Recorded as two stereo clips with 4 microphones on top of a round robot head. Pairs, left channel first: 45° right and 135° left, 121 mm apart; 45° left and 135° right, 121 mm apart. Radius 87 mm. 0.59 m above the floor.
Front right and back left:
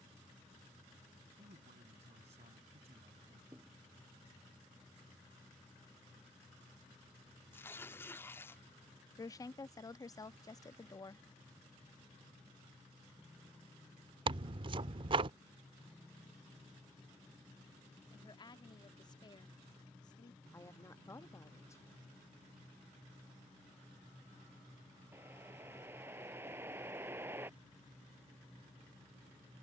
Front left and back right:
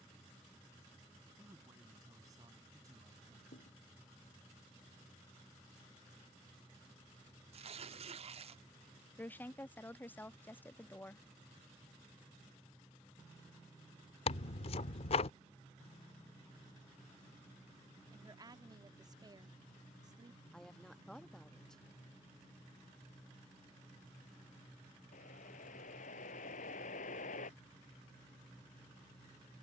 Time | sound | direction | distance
1.4 | a man speaking | 165° left | ?
3.5 | a thud | 60° left | ?
7.5 | tearing paper | 115° right | ?
9.2 | a woman speaking | 15° right | ?
14.3 | tearing paper | 85° left | ?
18.1 | a woman speaking | 90° right | ?
20.5 | a woman speaking | 30° right | ?
25.1 | a whoosh | 60° left | ?